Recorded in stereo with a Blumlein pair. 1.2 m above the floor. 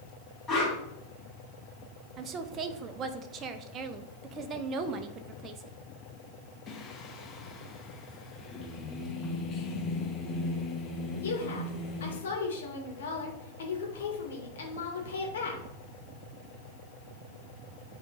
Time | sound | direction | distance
0.5 | a whoosh | 15° left | 3 m
2.2 | a woman speaking | 30° right | 0.8 m
6.7 | singing | 25° left | 1.1 m
11.2 | a woman speaking | 65° left | 2 m